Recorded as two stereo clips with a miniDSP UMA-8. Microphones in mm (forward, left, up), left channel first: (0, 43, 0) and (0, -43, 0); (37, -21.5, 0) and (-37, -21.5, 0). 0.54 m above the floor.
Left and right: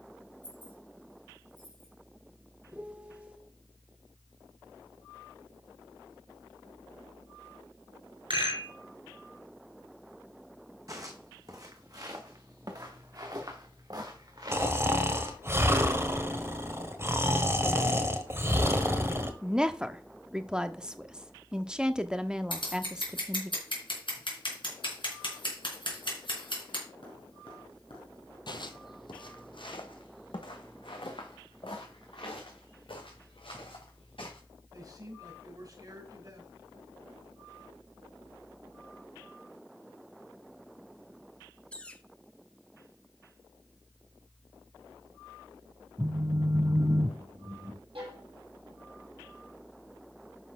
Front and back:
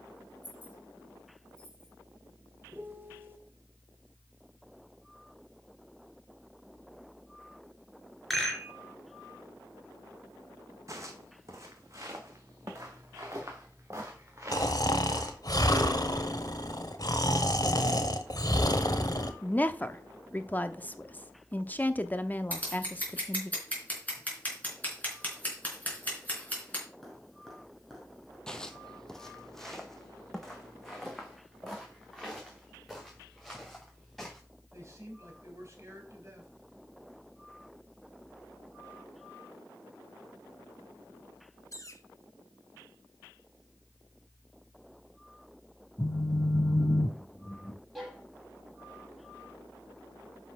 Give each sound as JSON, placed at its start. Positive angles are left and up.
{"t": 0.4, "sound": "keys jangling", "azimuth_deg": 65, "distance_m": 5.0}
{"t": 2.7, "sound": "a piano", "azimuth_deg": -155, "distance_m": 1.1}
{"t": 8.3, "sound": "a rattle", "azimuth_deg": -90, "distance_m": 5.5}
{"t": 10.9, "sound": "footsteps", "azimuth_deg": -135, "distance_m": 1.8}
{"t": 14.5, "sound": "snoring", "azimuth_deg": -30, "distance_m": 1.2}
{"t": 19.4, "sound": "a woman speaking", "azimuth_deg": -20, "distance_m": 0.7}
{"t": 22.5, "sound": "scissors", "azimuth_deg": 70, "distance_m": 4.0}
{"t": 27.0, "sound": "dripping", "azimuth_deg": 85, "distance_m": 5.5}
{"t": 28.5, "sound": "footsteps", "azimuth_deg": 80, "distance_m": 0.9}
{"t": 34.7, "sound": "a man speaking", "azimuth_deg": -130, "distance_m": 3.5}
{"t": 41.7, "sound": "a bird", "azimuth_deg": 20, "distance_m": 0.8}
{"t": 46.0, "sound": "a phone buzzing", "azimuth_deg": -35, "distance_m": 0.9}
{"t": 48.0, "sound": "a violin", "azimuth_deg": -90, "distance_m": 5.5}